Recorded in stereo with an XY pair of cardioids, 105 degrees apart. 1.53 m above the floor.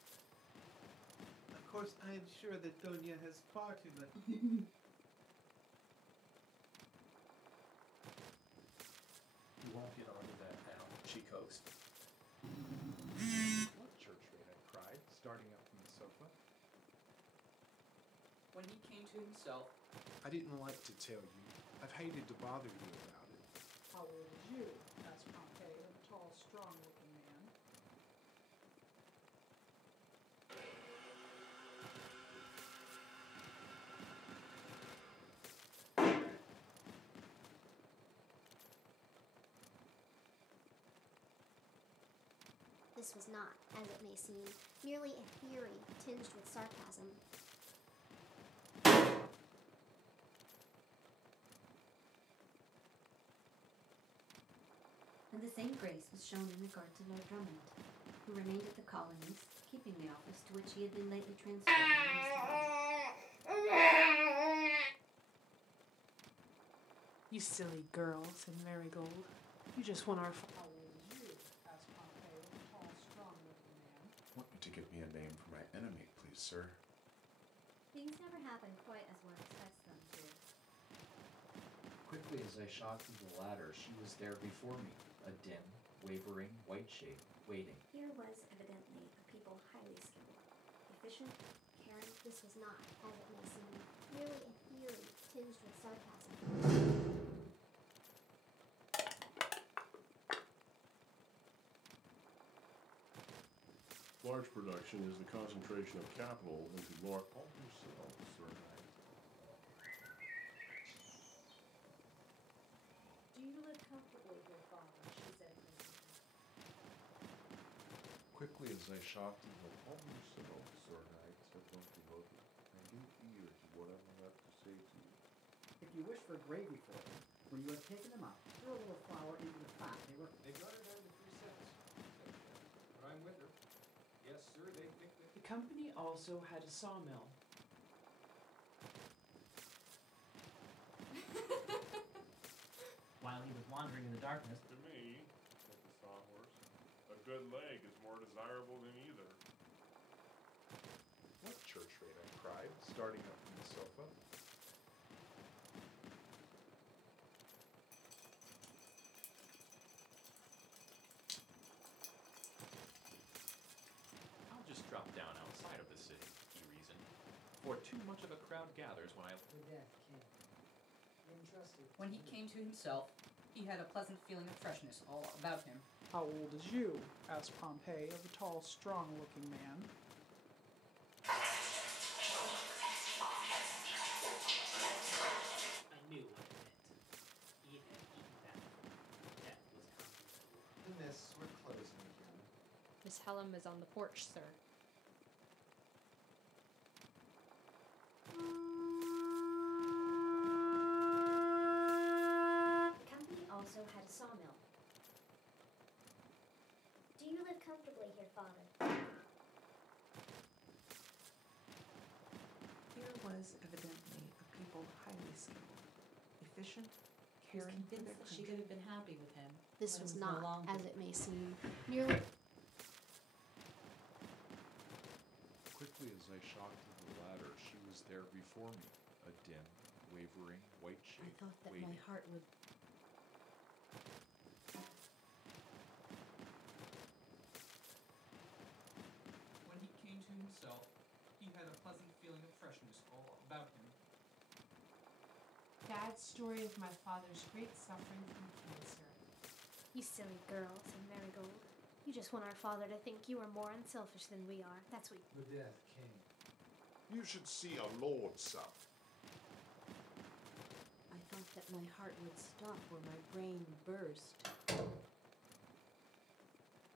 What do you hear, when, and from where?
1.5 s a man speaking: 40° left, 1.0 m; by 4.0 s 50° right, 1.3 m
4.2 s a giggle: 20° right, 1.4 m
9.6 s a man speaking: 65° left, 0.9 m
12.4 s a phone buzzing: 35° right, 0.7 m
13.8 s a man speaking: 25° right, 0.6 m
18.5 s a man speaking: 10° right, 1.6 m
20.2 s a man speaking: 30° left, 0.7 m
23.9 s a woman speaking: 50° left, 0.9 m
30.5 s a blender: 15° right, 1.9 m
36.0 s hammering: 35° left, 0.6 m
43.0 s a woman speaking: 20° left, 0.8 m
48.8 s a door slam: 15° right, 0.9 m
55.3 s a woman speaking: 55° right, 1.0 m
61.7 s a baby crying: 5° left, 1.4 m
67.3 s a woman speaking: 55° left, 0.5 m
70.5 s a woman speaking: 5° right, 2 m
74.3 s a man speaking: 55° left, 0.9 m
77.9 s a woman speaking: 50° right, 0.8 m
82.1 s a man speaking: 25° right, 1.4 m
87.9 s a woman speaking: 60° right, 1.4 m
92.2 s a woman speaking: straight ahead, 1.0 m
96.4 s a door slam: 20° right, 1.7 m
98.9 s crushing: 45° left, 0.6 m
104.2 s a man speaking: 40° right, 0.9 m
107.3 s a man speaking: 20° right, 1.1 m
109.0 s a bird: 5° right, 2 m
113.3 s a woman speaking: straight ahead, 1.6 m
118.3 s a man speaking: 65° left, 0.8 m
119.8 s a man speaking: 55° right, 0.7 m
125.8 s a man speaking: 10° right, 0.9 m
130.4 s a man speaking: straight ahead, 1.9 m
135.3 s a woman speaking: 10° left, 1.5 m
141.1 s laughter: straight ahead, 1.5 m
143.2 s a man speaking: 5° right, 2 m
144.7 s a man speaking: straight ahead, 1.2 m
151.4 s a man speaking: 50° left, 0.9 m
157.9 s dripping: 40° left, 1.0 m
164.5 s a man speaking: 55° right, 0.9 m
169.5 s a man speaking: straight ahead, 1.8 m
172.0 s a man speaking: 45° left, 1.4 m
176.1 s a woman speaking: 5° left, 0.5 m
181.2 s dripping: 15° right, 1.7 m
185.9 s a man speaking: 10° right, 1.7 m
190.8 s a man speaking: 5° right, 2 m
193.0 s a woman speaking: 65° right, 0.5 m
198.3 s a flute: 25° right, 1.3 m
203.0 s a woman speaking: 20° right, 1.7 m
207.2 s a woman speaking: 40° left, 1.3 m
208.8 s hammering: 20° left, 1.0 m
212.9 s a woman speaking: 15° right, 0.9 m
217.5 s a woman speaking: 40° right, 1.5 m
219.8 s a woman speaking: 50° right, 0.7 m
221.2 s a drawer: straight ahead, 2.0 m
225.7 s a man speaking: 20° right, 0.6 m
231.2 s a woman speaking: 70° left, 0.8 m
234.7 s a snare drum: 45° right, 1.5 m
239.7 s a man speaking: 5° right, 2 m
245.9 s a woman speaking: 5° right, 2 m
249.9 s a woman speaking: 15° left, 0.7 m
255.3 s a man speaking: straight ahead, 2 m
257.1 s a man speaking: 40° left, 0.9 m
261.1 s a woman speaking: 5° left, 0.6 m
264.4 s a door slam: 5° right, 2 m